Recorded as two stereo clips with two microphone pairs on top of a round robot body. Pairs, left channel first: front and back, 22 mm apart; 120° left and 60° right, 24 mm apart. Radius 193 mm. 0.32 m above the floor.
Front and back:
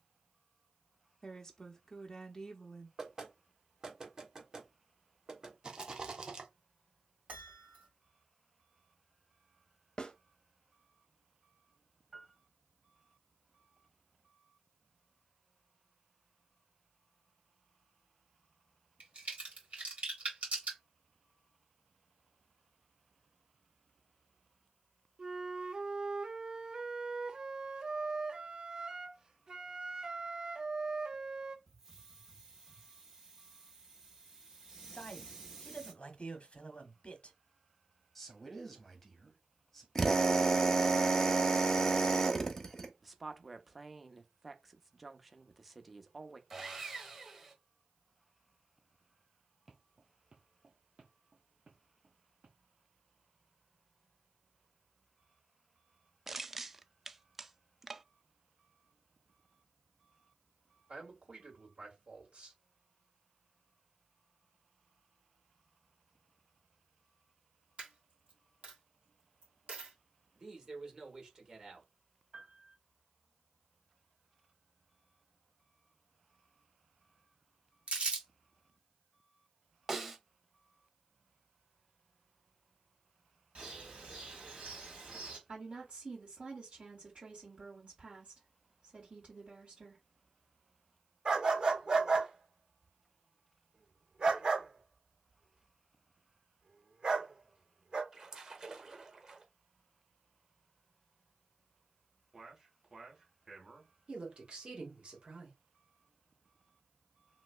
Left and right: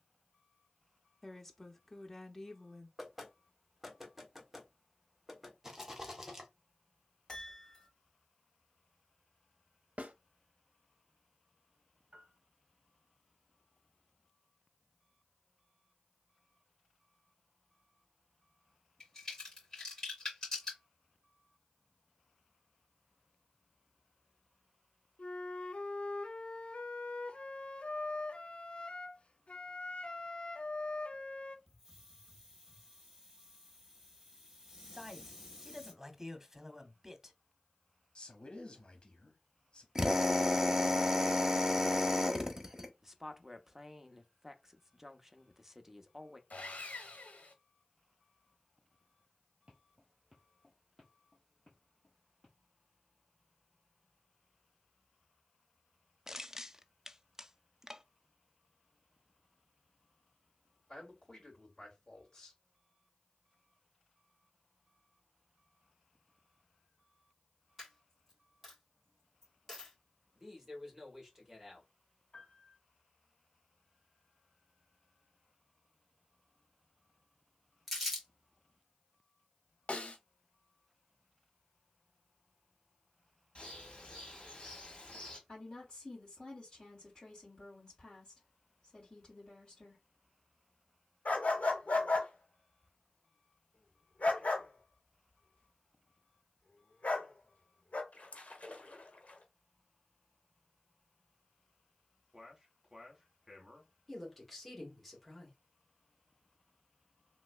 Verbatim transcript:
There is both good and evil in. He doesn't like the old fellow a bit. So it is, my dear. The spot where a plane affects its junction with the city is always... I am acquainted with my faults. These there was no wish to get out. I do not see the slightest chance of tracing Berwin's past, said he to the barrister. Clash, clash, hammer. He looked exceedingly surprised.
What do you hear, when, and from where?
1.2 s a woman speaking: 55° left, 0.8 m
3.0 s knocking: 135° right, 1.5 m
5.6 s a rattle: 130° right, 1.0 m
7.3 s a chime: 165° right, 2.5 m
10.0 s a snare drum: 55° right, 0.7 m
12.1 s a piano: 105° right, 1.2 m
19.0 s a crack: 165° right, 2.5 m
25.2 s a flute: 140° left, 0.7 m
31.7 s a hiss: 125° right, 1.9 m
34.9 s a man speaking: 10° left, 1.1 m
38.1 s a man speaking: 100° left, 1.2 m
40.0 s a drill: 55° right, 1.2 m
43.0 s a woman speaking: 110° right, 0.9 m
46.5 s sawing: 110° left, 0.9 m
49.7 s footsteps: 95° right, 0.9 m; by 52.5 s 165° right, 2.0 m
56.3 s crushing: 110° right, 0.5 m
60.9 s a man speaking: 175° right, 3 m
67.8 s a dropped coin: 145° right, 1.8 m
70.3 s a man speaking: 130° right, 1.8 m
72.3 s a piano: 175° left, 2.5 m
77.9 s crumpling: 145° right, 1.8 m
79.9 s a snare drum: 115° left, 1.2 m
83.5 s a bird: 170° left, 2.5 m
85.5 s a woman speaking: 175° left, 3 m
91.2 s a dog barking: 140° left, 1.2 m
98.1 s a splash: 130° left, 1.2 m
102.3 s a man speaking: 115° right, 1.9 m
104.1 s a woman speaking: 150° right, 1.7 m